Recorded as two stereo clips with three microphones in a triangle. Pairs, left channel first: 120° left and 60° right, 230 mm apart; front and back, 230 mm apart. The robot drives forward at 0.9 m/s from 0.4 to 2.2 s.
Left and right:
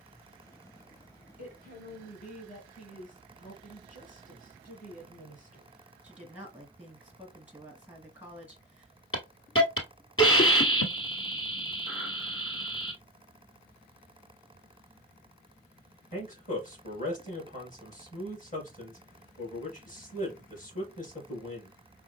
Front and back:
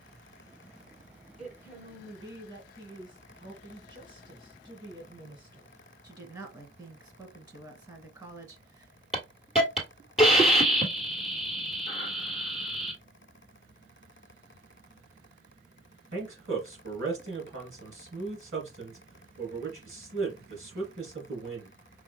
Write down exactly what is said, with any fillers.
It can only be that he is helping justice to be administered. She did not like being spoken to outside the college. Hank's hoofs were resting upon some smooth substance over which he slid with the swiftness of the wind.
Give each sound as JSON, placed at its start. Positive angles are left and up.
{"t": 1.4, "sound": "a woman speaking", "azimuth_deg": 150, "distance_m": 1.2}
{"t": 6.0, "sound": "a woman speaking", "azimuth_deg": -135, "distance_m": 1.0}
{"t": 9.1, "sound": "a hiss", "azimuth_deg": 90, "distance_m": 1.3}
{"t": 16.1, "sound": "a man speaking", "azimuth_deg": 170, "distance_m": 2.5}